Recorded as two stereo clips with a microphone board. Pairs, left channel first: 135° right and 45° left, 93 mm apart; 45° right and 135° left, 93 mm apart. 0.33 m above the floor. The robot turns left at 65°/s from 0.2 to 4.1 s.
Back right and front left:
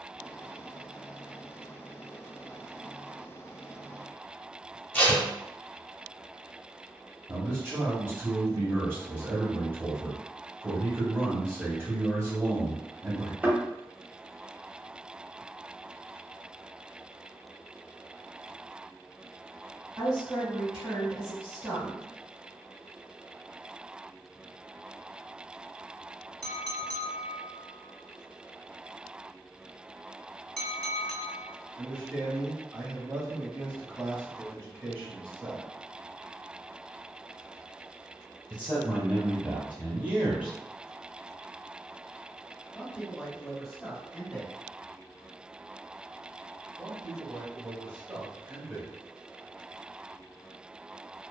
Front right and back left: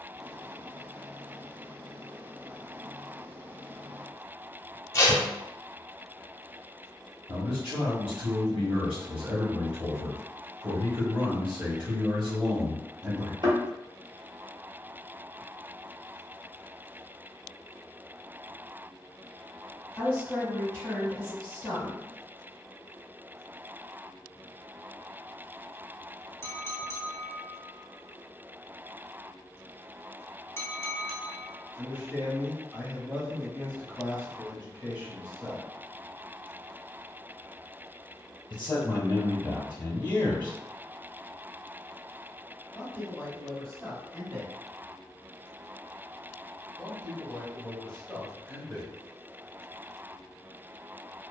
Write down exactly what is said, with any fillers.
Now, this child was too old to be nursed, as everybody told her, for he could run, say, two yards alone, and House Garden returned as if stung. Understand me, I have nothing against a classical education as such. It set my memory back ten years. Some people like to lower stuff, and big. Some people like to lower stuff and big.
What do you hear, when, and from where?
4.9 s tape being pulled: 70° right, 0.7 m
7.3 s a man speaking: 65° left, 0.9 m
13.4 s a thud: 115° left, 0.7 m
20.0 s a woman speaking: 15° right, 1.4 m
26.4 s a clink: 65° right, 0.6 m
31.8 s a man speaking: 90° left, 1.5 m
38.5 s a man speaking: 10° right, 0.9 m
42.7 s a man speaking: 150° left, 0.9 m
46.8 s a man speaking: 70° left, 0.9 m